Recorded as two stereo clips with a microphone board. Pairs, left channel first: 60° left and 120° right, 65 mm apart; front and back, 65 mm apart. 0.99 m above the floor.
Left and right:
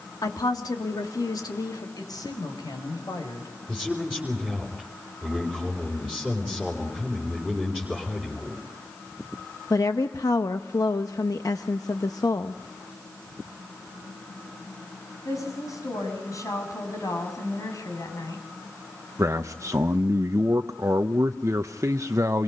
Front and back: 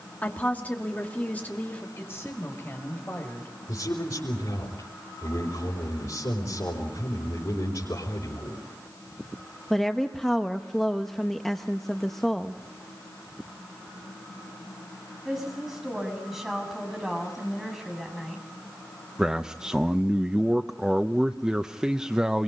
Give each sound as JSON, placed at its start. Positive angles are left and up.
{"t": 0.2, "sound": "a woman speaking", "azimuth_deg": 65, "distance_m": 2.5}
{"t": 2.0, "sound": "a woman speaking", "azimuth_deg": 50, "distance_m": 5.5}
{"t": 3.7, "sound": "a man speaking", "azimuth_deg": -20, "distance_m": 4.5}
{"t": 9.7, "sound": "a woman speaking", "azimuth_deg": 85, "distance_m": 0.8}
{"t": 15.2, "sound": "a woman speaking", "azimuth_deg": 90, "distance_m": 6.5}
{"t": 19.2, "sound": "a man speaking", "azimuth_deg": -105, "distance_m": 0.6}